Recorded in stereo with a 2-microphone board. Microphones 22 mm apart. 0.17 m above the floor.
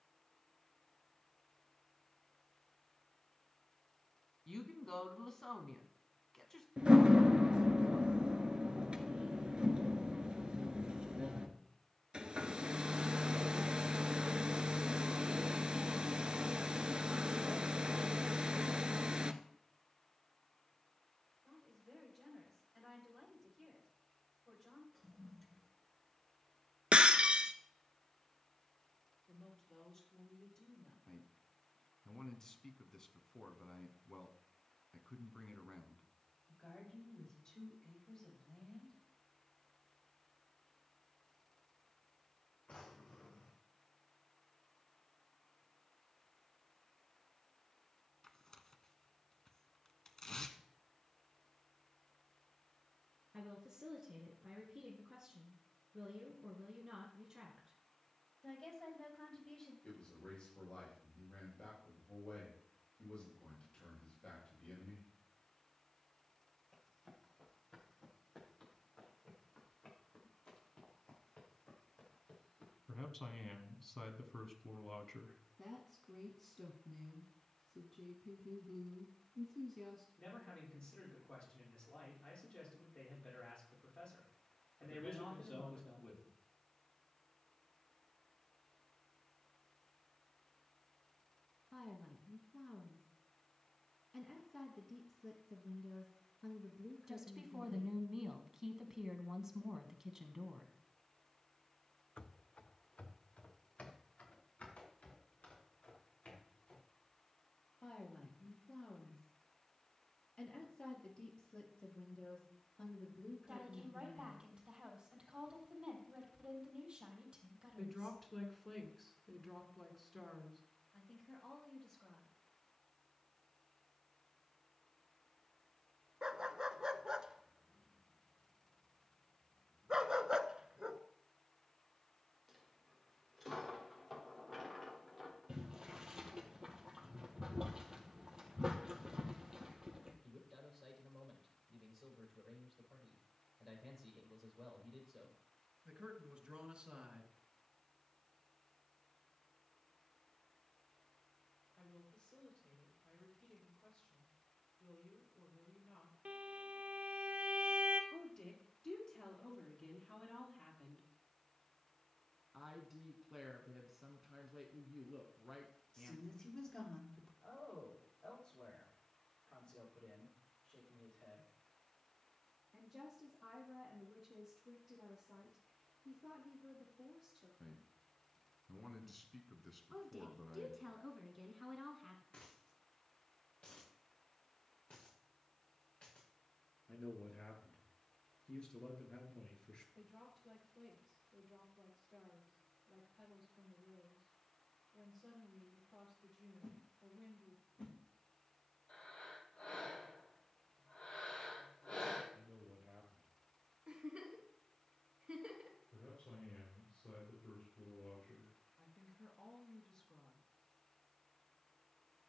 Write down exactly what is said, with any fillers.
You can go to Lasonia. Get your That is very generous, and I am delighted to hear it. For John... Promote those whom you do know. I, I wanted to speak of this before, but I, well, I couldn't bring it around. A garden with two acres of land? I will facilitate it by repeating the question. Will you or will you not retract? I guess I've no contribution. It was a race for life, and he ran backward the whole way. He wasn't going to turn his back to the enemy. Perhaps I am, sighed the first floor lodger. That's great stuff, ma'am, said J. Pinto Blue, enthusiastic. Never having considered the question in this light, I suggested that they had better ask the professor. And they ran off in a moment. Was not with them. Firelight and flowers. And outside the deep slits of windows hung the blue curtains. Just before the noon meal, Keith appeared once more at the kitchen door. Firelight and flowers. And outside the deep slits of windows hung the blue curtains. Daddy came right back into the house and called up the men who had put in the new shiny tin gutters. They dropped like flakes. They dropped like stars. I think they're all you describe. He whipped out of sight in a moment, leaving Silver to arrange the party, and I fancy it was as well he did so. The curtain was drawn aside. I will facilitate it by repeating the question. Will you or will you not? Oh, Dick, do tell over again how it all happened. I declare, Bibbs, sometimes lately you look right handsome. Soon as he was gone. Oh, elsewhere, Conseil put in, shaking his head. And just as Ivra and the witches drifted out of sight, he thought he heard the forest children. I, I wanted to speak of this before, oh, Dick, but do I... tell over again how it all happened. I know what happened. He used to let them have money for sh- They dropped like flakes. They dropped like stars, like petals from the rose. When suddenly, across the June, a wind blew. I know what happened. Perhaps I am, sighed the first floor lodger. I think her all you describe.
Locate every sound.
4.5 s a woman speaking: 25° left (ahead or behind), 1.1 m
6.8 s a door slam: 55° right (ahead or behind), 1.7 m
12.1 s a hair dryer: 55° right (ahead or behind), 0.8 m
21.4 s a woman speaking: 20° left (ahead or behind), 6.5 m
24.9 s a toilet flushing: 10° left (ahead or behind), 1.3 m
26.9 s breaking glass: 60° right (ahead or behind), 0.8 m
29.3 s a woman speaking: 35° left (ahead or behind), 4 m
31.1 s a man speaking: 25° left (ahead or behind), 1.3 m
36.5 s a woman speaking: 40° left (ahead or behind), 6.5 m
42.7 s a drawer: 80° left, 3 m
48.2 s tearing paper: 35° left (ahead or behind), 0.9 m
53.3 s a woman speaking: 30° right (ahead or behind), 2.0 m
58.4 s a woman speaking: 35° left (ahead or behind), 5 m
59.8 s a man speaking: 55° left (ahead or behind), 7.5 m
66.7 s running footsteps: 15° left (ahead or behind), 6 m; by 72.7 s 70° left (ahead or behind), 5 m
72.9 s a man speaking: 15° left (ahead or behind), 1.4 m
75.6 s a woman speaking: 10° left (ahead or behind), 1.2 m
80.2 s a man speaking: 55° left (ahead or behind), 6 m
84.8 s a man speaking: 50° left (ahead or behind), 6 m
91.7 s a woman speaking: 20° left (ahead or behind), 1.6 m
97.1 s a woman speaking: 20° right (ahead or behind), 1.5 m
102.2 s running footsteps: 60° left (ahead or behind), 0.6 m; by 106.9 s 85° left, 6.5 m
107.8 s a woman speaking: 50° left (ahead or behind), 4 m
113.5 s a woman speaking: 45° right (ahead or behind), 4.5 m
117.8 s a woman speaking: 10° left (ahead or behind), 2 m
120.9 s a woman speaking: 25° left (ahead or behind), 4.5 m
126.2 s a dog barking: 35° right (ahead or behind), 0.6 m
132.5 s a dropped coin: 5° left (ahead or behind), 3.5 m
135.5 s boiling: 35° right (ahead or behind), 2 m
140.2 s a man speaking: centre (ahead or behind), 6 m
145.8 s a man speaking: 50° right (ahead or behind), 2.5 m
151.8 s a woman speaking: 60° left (ahead or behind), 6.5 m
156.2 s a violin: 80° right, 0.9 m
158.1 s a woman speaking: 40° left (ahead or behind), 4 m
162.5 s a woman speaking: 5° right (ahead or behind), 1.4 m
165.9 s a woman speaking: 40° left (ahead or behind), 5 m
167.4 s a man speaking: 40° left (ahead or behind), 7.5 m
172.7 s a woman speaking: centre (ahead or behind), 4 m
177.6 s a man speaking: 5° left (ahead or behind), 1.5 m
179.9 s a woman speaking: centre (ahead or behind), 1.4 m
182.3 s a dropped coin: 80° left, 5.5 m
186.9 s a man speaking: 40° left (ahead or behind), 3 m
189.9 s a woman speaking: 10° left (ahead or behind), 5.5 m
196.6 s a whoosh: 50° left (ahead or behind), 3.5 m
198.9 s breathing: 70° left (ahead or behind), 3.5 m
202.3 s a man speaking: 55° right (ahead or behind), 3 m
203.9 s a giggle: 55° right (ahead or behind), 4.5 m
205.9 s a man speaking: 65° left (ahead or behind), 5 m
208.8 s a woman speaking: 40° left (ahead or behind), 3 m